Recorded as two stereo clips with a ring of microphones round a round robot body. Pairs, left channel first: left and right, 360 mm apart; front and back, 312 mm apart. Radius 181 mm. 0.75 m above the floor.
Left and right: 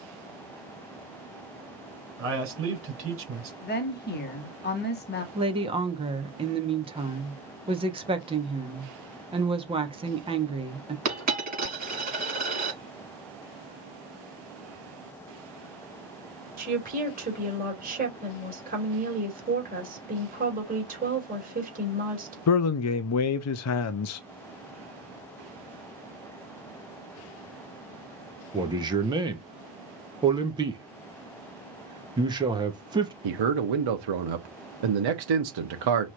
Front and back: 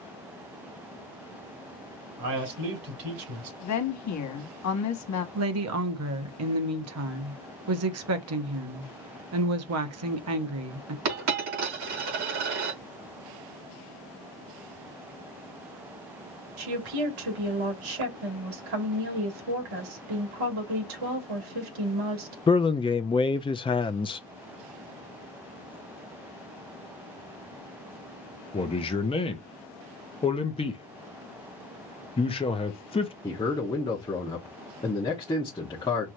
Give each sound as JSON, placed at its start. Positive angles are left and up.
{"t": 2.2, "sound": "a man speaking", "azimuth_deg": -145, "distance_m": 3.0}
{"t": 3.6, "sound": "a woman speaking", "azimuth_deg": 30, "distance_m": 1.5}
{"t": 5.3, "sound": "a woman speaking", "azimuth_deg": -160, "distance_m": 1.1}
{"t": 11.1, "sound": "a dropped coin", "azimuth_deg": -160, "distance_m": 3.5}
{"t": 16.6, "sound": "a woman speaking", "azimuth_deg": -160, "distance_m": 3.0}
{"t": 22.5, "sound": "a man speaking", "azimuth_deg": 70, "distance_m": 0.5}
{"t": 28.5, "sound": "a man speaking", "azimuth_deg": -35, "distance_m": 0.9}
{"t": 33.2, "sound": "a man speaking", "azimuth_deg": -75, "distance_m": 0.9}